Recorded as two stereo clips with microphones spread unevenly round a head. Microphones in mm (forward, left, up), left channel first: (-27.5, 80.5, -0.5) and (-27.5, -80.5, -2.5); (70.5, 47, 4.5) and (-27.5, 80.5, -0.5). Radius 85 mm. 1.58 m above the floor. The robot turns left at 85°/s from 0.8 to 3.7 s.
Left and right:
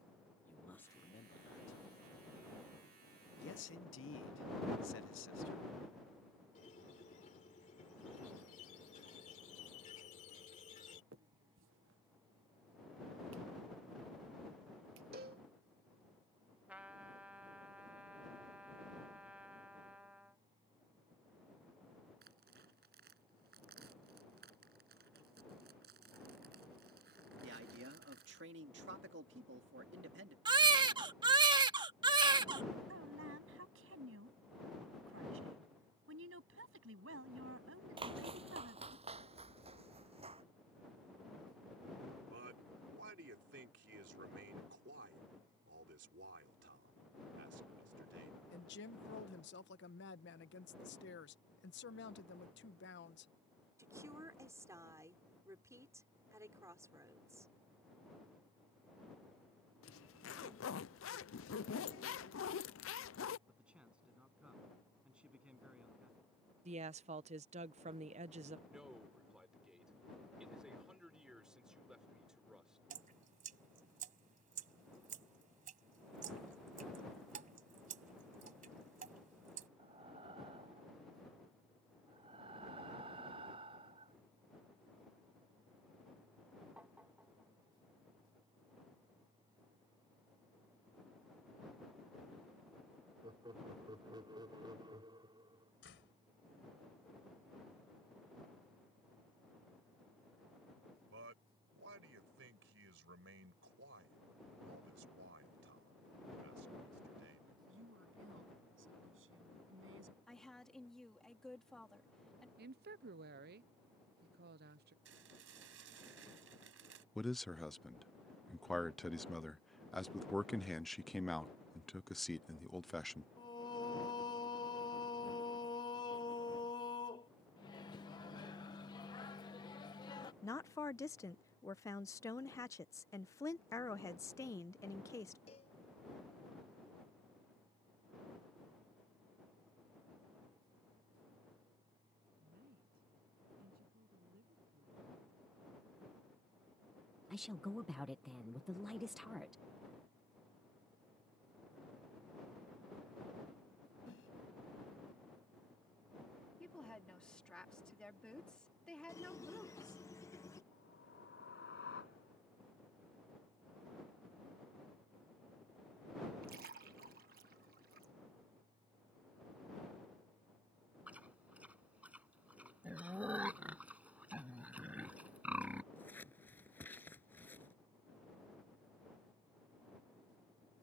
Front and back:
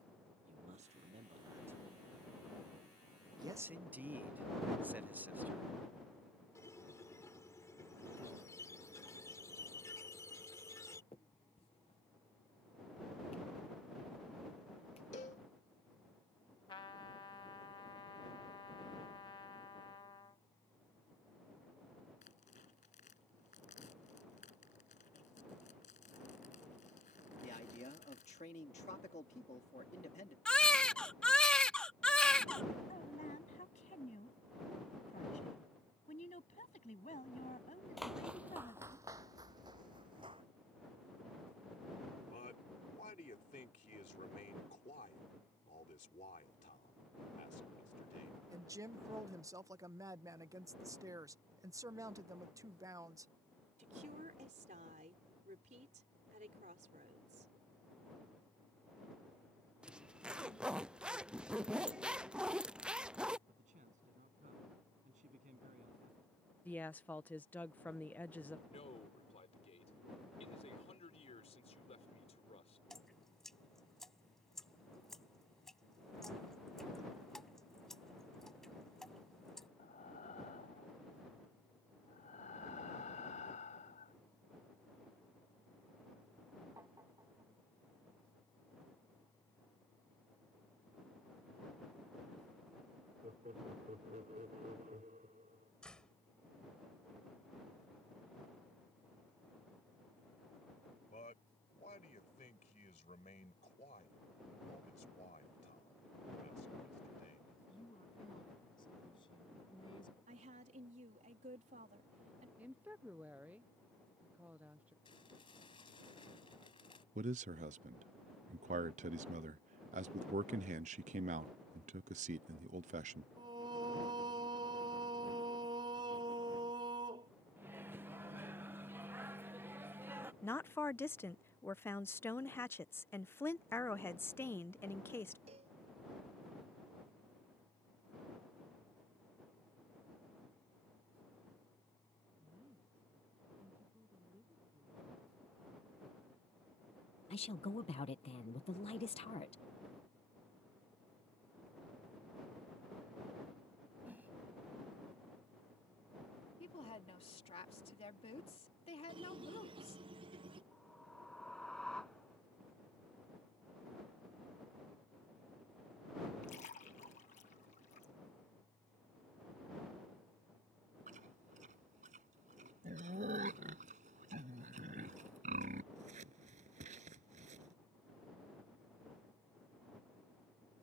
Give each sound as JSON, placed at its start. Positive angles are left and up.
{"t": 0.5, "sound": "a man speaking", "azimuth_deg": 170}
{"t": 3.4, "sound": "a man speaking", "azimuth_deg": 115}
{"t": 6.5, "sound": "a squeak", "azimuth_deg": 40}
{"t": 11.1, "sound": "a finger snap", "azimuth_deg": -75}
{"t": 15.1, "sound": "a cowbell", "azimuth_deg": -50}
{"t": 16.7, "sound": "a trumpet", "azimuth_deg": -10}
{"t": 22.2, "sound": "tearing paper", "azimuth_deg": -50}
{"t": 27.4, "sound": "a man speaking", "azimuth_deg": -65}
{"t": 30.4, "sound": "a baby crying", "azimuth_deg": -80}
{"t": 32.9, "sound": "a woman speaking", "azimuth_deg": -70}
{"t": 38.0, "sound": "footsteps", "azimuth_deg": -100}
{"t": 42.3, "sound": "a man speaking", "azimuth_deg": -60}
{"t": 48.5, "sound": "a woman speaking", "azimuth_deg": 100}
{"t": 53.8, "sound": "a woman speaking", "azimuth_deg": -160}
{"t": 59.8, "sound": "a zipper", "azimuth_deg": 80}
{"t": 63.5, "sound": "a man speaking", "azimuth_deg": -175}
{"t": 66.7, "sound": "a woman speaking", "azimuth_deg": -85}
{"t": 68.7, "sound": "a man speaking", "azimuth_deg": -5}
{"t": 72.9, "sound": "dripping", "azimuth_deg": -100}
{"t": 79.8, "sound": "breathing", "azimuth_deg": -25}
{"t": 86.8, "sound": "tapping", "azimuth_deg": -160}
{"t": 93.2, "sound": "laughter", "azimuth_deg": -155}
{"t": 95.8, "sound": "a door slam", "azimuth_deg": 65}
{"t": 101.1, "sound": "a man speaking", "azimuth_deg": -65}
{"t": 107.7, "sound": "a woman speaking", "azimuth_deg": -85}
{"t": 110.3, "sound": "a woman speaking", "azimuth_deg": 175}
{"t": 112.6, "sound": "a woman speaking", "azimuth_deg": -115}
{"t": 115.0, "sound": "dishes clattering", "azimuth_deg": -80}
{"t": 117.2, "sound": "a man speaking", "azimuth_deg": 180}
{"t": 123.4, "sound": "singing", "azimuth_deg": 140}
{"t": 127.6, "sound": "a microwave", "azimuth_deg": 110}
{"t": 130.4, "sound": "a woman speaking", "azimuth_deg": 30}
{"t": 135.5, "sound": "a cowbell", "azimuth_deg": 145}
{"t": 142.4, "sound": "a woman speaking", "azimuth_deg": -120}
{"t": 147.3, "sound": "a woman speaking", "azimuth_deg": 0}
{"t": 154.1, "sound": "a whoosh", "azimuth_deg": 85}
{"t": 156.6, "sound": "a woman speaking", "azimuth_deg": 5}
{"t": 159.1, "sound": "a squeak", "azimuth_deg": 155}
{"t": 160.7, "sound": "a whoosh", "azimuth_deg": 65}
{"t": 166.4, "sound": "a splash", "azimuth_deg": -50}
{"t": 171.1, "sound": "chewing", "azimuth_deg": -170}
{"t": 175.9, "sound": "scissors", "azimuth_deg": 170}